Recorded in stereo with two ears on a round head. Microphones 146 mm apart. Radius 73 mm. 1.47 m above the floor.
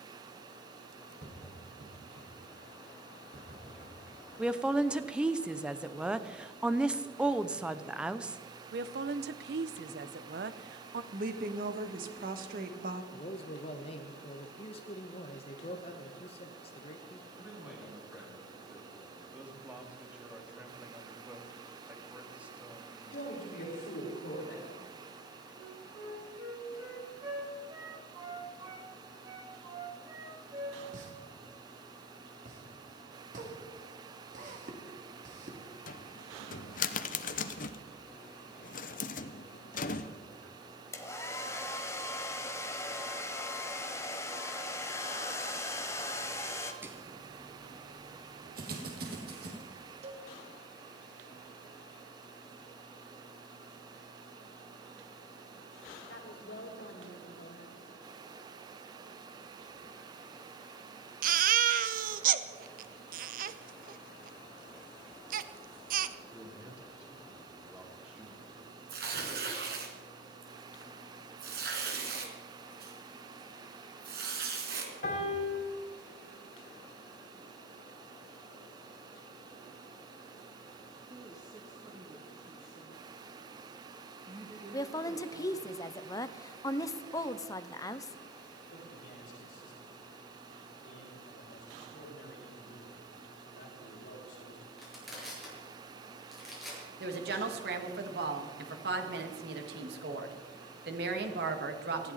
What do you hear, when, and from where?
1.2 s tapping: 75° right (ahead or behind), 6 m
4.4 s a woman speaking: 5° right (ahead or behind), 0.8 m
8.7 s a woman speaking: 70° right (ahead or behind), 0.8 m
11.1 s a woman speaking: 55° right (ahead or behind), 1.6 m
13.1 s a man speaking: 35° left (ahead or behind), 1.1 m
17.3 s a man speaking: 5° right (ahead or behind), 9 m
19.3 s a man speaking: 10° right (ahead or behind), 2.5 m
23.0 s a woman speaking: 60° left (ahead or behind), 5.5 m
25.6 s a flute: 25° right (ahead or behind), 7.5 m
30.9 s a pop: 50° right (ahead or behind), 2.5 m
35.9 s a cupboard door: 50° left (ahead or behind), 0.8 m
40.9 s a hair dryer: 20° left (ahead or behind), 1.3 m
46.8 s footsteps: 10° right (ahead or behind), 1.5 m; by 49.9 s 70° right (ahead or behind), 4.5 m
50.0 s a cowbell: 40° right (ahead or behind), 1.5 m
56.1 s a woman speaking: 65° left (ahead or behind), 4 m
61.2 s a baby crying: 55° right (ahead or behind), 0.7 m
66.3 s a man speaking: 5° right (ahead or behind), 3 m
68.9 s tearing paper: 65° right (ahead or behind), 3 m
75.0 s a piano: 55° left (ahead or behind), 4.5 m
81.1 s a woman speaking: 25° right (ahead or behind), 1.7 m
84.7 s a woman speaking: 20° left (ahead or behind), 0.7 m
88.7 s a man speaking: 55° left (ahead or behind), 7 m
94.8 s crushing: centre (ahead or behind), 6.5 m
97.0 s a woman speaking: 70° right (ahead or behind), 2 m